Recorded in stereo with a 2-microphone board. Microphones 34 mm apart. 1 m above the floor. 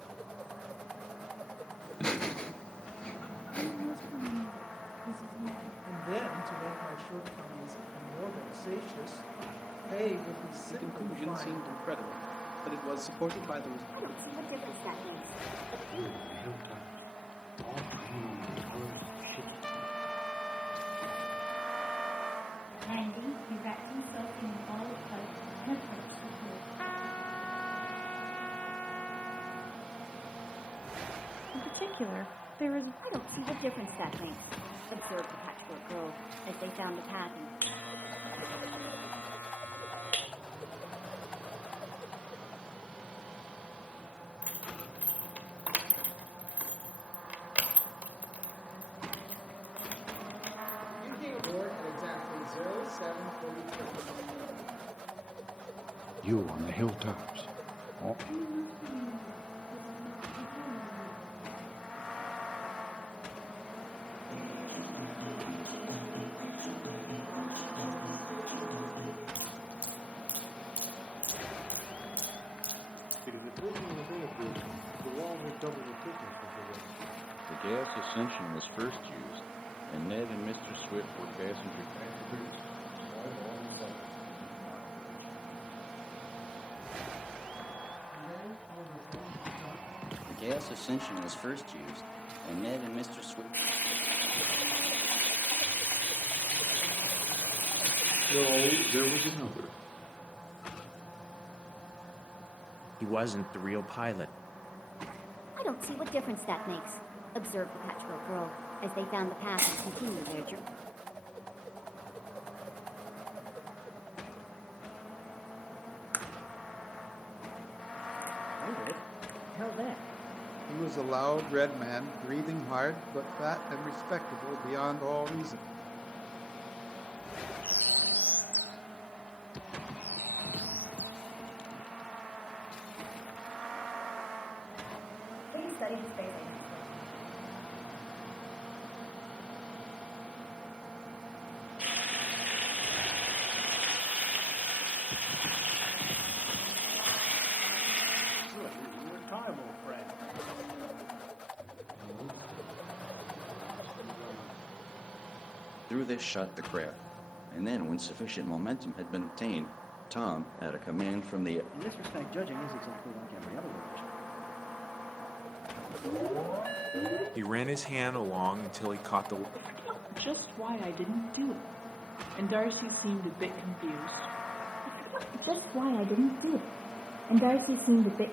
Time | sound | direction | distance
1.8 | laughter | 15° left (ahead or behind) | 3 m
3.5 | a woman speaking | 10° left (ahead or behind) | 2 m
5.9 | a woman speaking | centre (ahead or behind) | 4.5 m
10.7 | a man speaking | 20° right (ahead or behind) | 2.5 m
13.9 | a woman speaking | 75° right (ahead or behind) | 3 m
15.9 | a man speaking | 55° right (ahead or behind) | 2.5 m
19.6 | a trumpet | 5° right (ahead or behind) | 1.1 m
22.9 | a woman speaking | 60° left (ahead or behind) | 8 m
26.8 | a trumpet | 40° left (ahead or behind) | 1.5 m
31.5 | a woman speaking | 45° left (ahead or behind) | 1.3 m
33.0 | a woman speaking | 60° right (ahead or behind) | 1.8 m
37.6 | a buzzer | 50° left (ahead or behind) | 3 m
44.4 | keys jangling | 35° right (ahead or behind) | 2 m
51.0 | a woman speaking | centre (ahead or behind) | 4.5 m
56.2 | a man speaking | 20° left (ahead or behind) | 0.7 m
58.2 | a woman speaking | 55° left (ahead or behind) | 9.5 m
64.3 | a guitar | 45° left (ahead or behind) | 7 m
69.3 | dripping | 50° left (ahead or behind) | 7.5 m
73.3 | a man speaking | 60° right (ahead or behind) | 2.5 m
77.5 | a man speaking | 40° right (ahead or behind) | 0.8 m
81.9 | a man speaking | 50° right (ahead or behind) | 7 m
88.1 | a man speaking | 25° left (ahead or behind) | 8 m
90.3 | a man speaking | 10° left (ahead or behind) | 1.6 m
93.5 | frying | 60° left (ahead or behind) | 10 m
98.3 | a man speaking | 20° left (ahead or behind) | 3 m
103.0 | a man speaking | 5° right (ahead or behind) | 0.8 m
105.6 | a woman speaking | 55° left (ahead or behind) | 1.1 m
109.6 | breaking glass | 85° right | 3.5 m
116.1 | a crack | 75° left (ahead or behind) | 1.0 m
118.6 | a man speaking | 45° left (ahead or behind) | 1.5 m
120.7 | a man speaking | 20° right (ahead or behind) | 0.7 m
127.6 | a bird | 80° left | 1.4 m
130.0 | a bird | 80° right | 1.6 m
135.5 | a woman speaking | 65° left (ahead or behind) | 5 m
141.8 | frying | 30° right (ahead or behind) | 6 m
148.5 | a man speaking | 75° left (ahead or behind) | 2 m
151.9 | a man speaking | 40° left (ahead or behind) | 4 m
155.9 | a man speaking | 15° left (ahead or behind) | 1.4 m
161.7 | a man speaking | 50° left (ahead or behind) | 1.6 m
166.0 | an alarm | 85° left | 7.5 m
167.3 | a man speaking | 5° right (ahead or behind) | 0.7 m
169.6 | a woman speaking | 40° right (ahead or behind) | 1.9 m
174.9 | a woman speaking | 65° right (ahead or behind) | 1.6 m